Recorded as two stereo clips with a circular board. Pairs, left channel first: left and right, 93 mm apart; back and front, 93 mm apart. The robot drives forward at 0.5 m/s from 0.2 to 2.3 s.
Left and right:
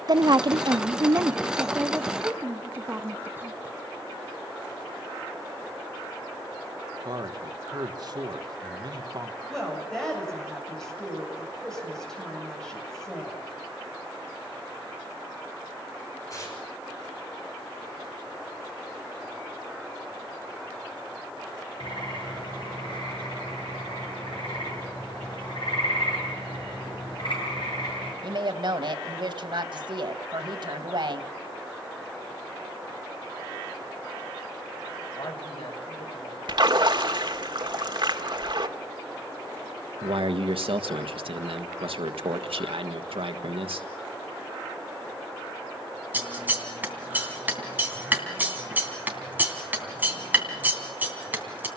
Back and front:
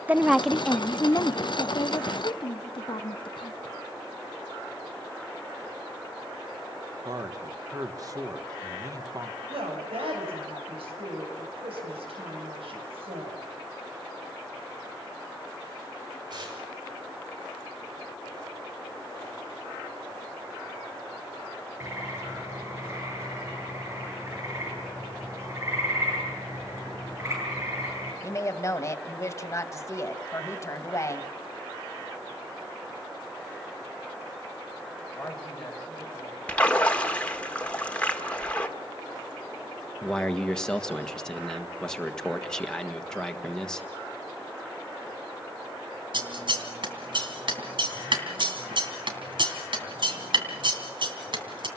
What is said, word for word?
Then I can only remember that there was something to Barney. Barney heard the sword and leaned forward. Well, that is a happy spirit for Christmas time, I should say. He may have known it and wished her not to see it, for he turned away. Why are you yourself so interested in them? Was her retort as she eyed him with dry grimness.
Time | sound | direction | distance
0.1 | a woman speaking | 70° right | 0.5 m
7.0 | a man speaking | 50° right | 1.8 m
9.4 | a woman speaking | 5° left | 7.5 m
16.3 | tearing paper | 35° left | 6 m
21.8 | a bird | 60° left | 10 m
28.2 | a woman speaking | 120° right | 1.9 m
35.1 | a man speaking | 100° left | 5.5 m
36.5 | a splash | 105° right | 1.5 m
40.0 | a man speaking | 95° right | 1.5 m
46.1 | scissors | 20° right | 2.5 m